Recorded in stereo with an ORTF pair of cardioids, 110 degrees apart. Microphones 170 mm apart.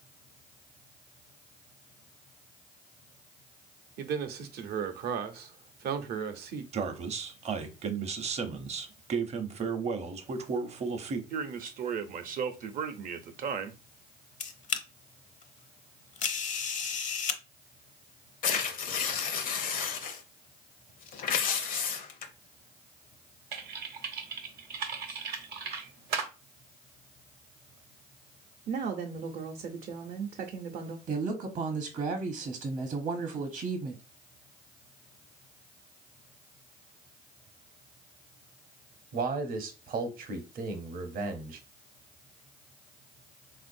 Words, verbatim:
He then assisted her across, found her a seat. Jarvis, Ike, and Missus Simmons gave him farewells which were full of feet. Hearing this story of myself diverted me at the time. Now then, little girl, said the gentleman, tucking the bundle. They look upon this gravity system as a wonderful achievement. Why this paltry thing, revenge?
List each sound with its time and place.
4.0 s a man speaking: 70° right, 0.7 m
6.7 s a man speaking: 40° right, 0.7 m
11.3 s a man speaking: 55° right, 0.7 m
14.4 s a camera shutter: 45° left, 0.5 m
18.4 s tearing paper: 60° left, 0.6 m
23.5 s typing on a keyboard: 70° right, 0.8 m
28.7 s a woman speaking: 60° right, 0.7 m
31.1 s a woman speaking: 50° right, 1.0 m
39.1 s a man speaking: 60° right, 0.9 m